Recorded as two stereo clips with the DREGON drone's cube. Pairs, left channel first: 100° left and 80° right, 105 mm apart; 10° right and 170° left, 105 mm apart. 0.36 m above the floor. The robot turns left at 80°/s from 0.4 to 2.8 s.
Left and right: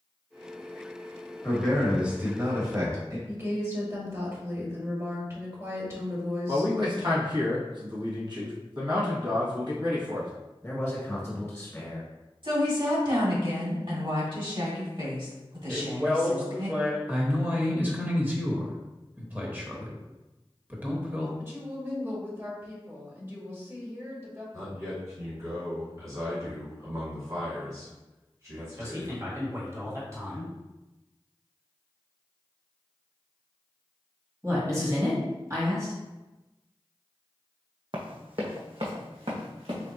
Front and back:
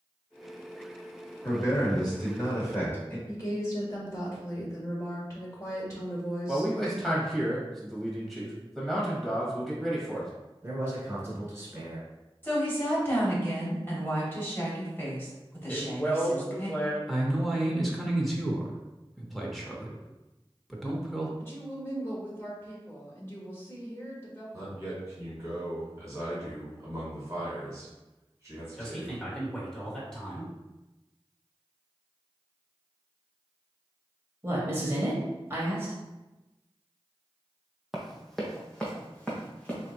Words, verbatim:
Her barrenness did not affect. He gazed at them thoughtfully, then remarked in a quiet tone of While voice. we waste time here, said the leading chief, the mountain dogs will get ready for it. There was a constable to spare. So he sat down again and wiped his shaggy face with a It shaggy well silk was the pig. plan. I know I ain't as cunning as you are, replied Charlotte. But don't put all. But you will mingle with our people, and you will see here develop. Not yet can you go, as I do, among the fires. She Does he hesitated. think I can wait all that time? What, Missus Innet? I asked.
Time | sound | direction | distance
1.4 | a man speaking | 40° left | 1.4 m
3.3 | a woman speaking | 45° right | 1.5 m
6.5 | a man speaking | 100° right | 1.8 m
10.6 | a man speaking | 145° left | 1.6 m
12.4 | a woman speaking | 75° right | 2 m
15.7 | a man speaking | 45° right | 1.0 m
17.1 | a man speaking | 100° right | 0.9 m
21.4 | a woman speaking | 45° right | 1.5 m
24.5 | a man speaking | 120° right | 1.9 m
28.8 | a man speaking | 90° right | 1.3 m
34.4 | a woman speaking | 130° right | 1.5 m
37.9 | running footsteps | 105° right | 0.9 m